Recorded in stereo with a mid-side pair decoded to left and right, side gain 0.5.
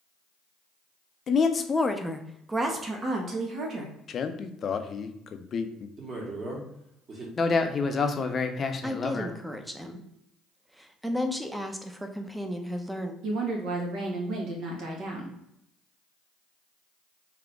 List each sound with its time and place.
1.3 s a woman speaking: 50° left, 0.7 m; by 3.9 s 50° right, 1.5 m
4.1 s a man speaking: 50° left, 0.6 m
6.0 s a woman speaking: 40° right, 1.9 m
7.4 s a man speaking: 35° left, 0.7 m
8.8 s a woman speaking: 5° right, 0.7 m
13.2 s a woman speaking: 70° right, 1.5 m